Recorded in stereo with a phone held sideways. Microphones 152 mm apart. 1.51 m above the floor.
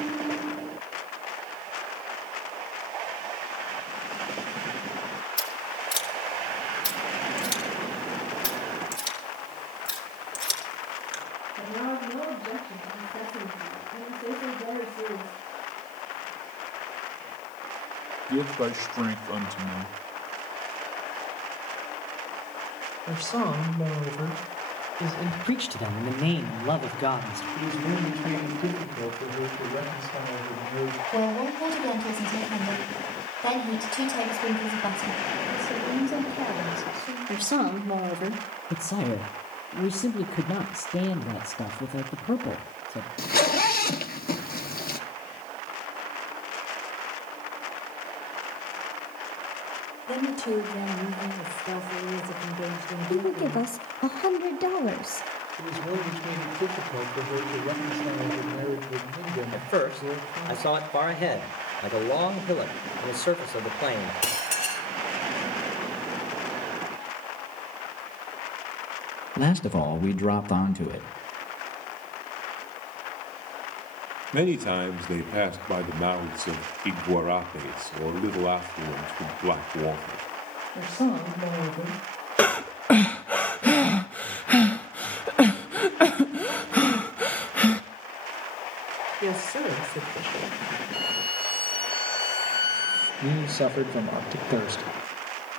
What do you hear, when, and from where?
5.4 s scissors: 35° left (ahead or behind), 3.5 m
11.6 s a woman speaking: 40° left (ahead or behind), 7 m
18.3 s a man speaking: 20° right (ahead or behind), 1.4 m
23.1 s a woman speaking: 25° left (ahead or behind), 3.5 m
25.4 s a man speaking: 40° left (ahead or behind), 1.6 m
27.6 s a man speaking: 75° left (ahead or behind), 5.5 m
31.1 s a woman speaking: 30° left (ahead or behind), 6 m
35.5 s a woman speaking: 20° left (ahead or behind), 5 m
37.3 s a woman speaking: 60° right (ahead or behind), 2 m
38.7 s a man speaking: 40° left (ahead or behind), 0.9 m
43.2 s a zipper: 80° left, 1.0 m
50.1 s a woman speaking: 45° left (ahead or behind), 3.5 m
53.1 s a woman speaking: 75° left (ahead or behind), 1.3 m
55.6 s a man speaking: 45° right (ahead or behind), 2 m
59.5 s a man speaking: 80° left, 1.8 m
64.2 s dishes clattering: 50° left (ahead or behind), 4 m
69.4 s a man speaking: 60° left (ahead or behind), 1.3 m
74.3 s a man speaking: 65° right (ahead or behind), 1.4 m
80.8 s a woman speaking: 60° left (ahead or behind), 3 m
82.4 s breathing: 10° left (ahead or behind), 0.9 m
89.2 s a woman speaking: 75° right (ahead or behind), 3 m
90.9 s a violin: 85° right, 1.7 m
93.2 s a man speaking: 80° right, 1.5 m